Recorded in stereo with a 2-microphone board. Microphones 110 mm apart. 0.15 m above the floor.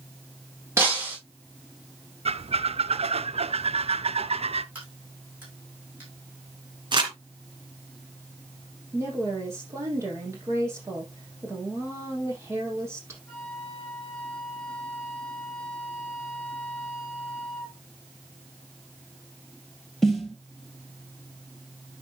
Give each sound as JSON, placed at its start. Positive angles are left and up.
{"t": 0.8, "sound": "breaking glass", "side_deg": -25, "distance_m": 7.5}
{"t": 2.2, "sound": "a squeak", "side_deg": -65, "distance_m": 0.5}
{"t": 4.8, "sound": "a crack", "side_deg": -15, "distance_m": 8.5}
{"t": 6.9, "sound": "crumpling", "side_deg": -45, "distance_m": 2.5}
{"t": 8.9, "sound": "a woman speaking", "side_deg": -25, "distance_m": 5.5}
{"t": 13.3, "sound": "a flute", "side_deg": 5, "distance_m": 4.5}
{"t": 20.0, "sound": "a snare drum", "side_deg": 0, "distance_m": 2.0}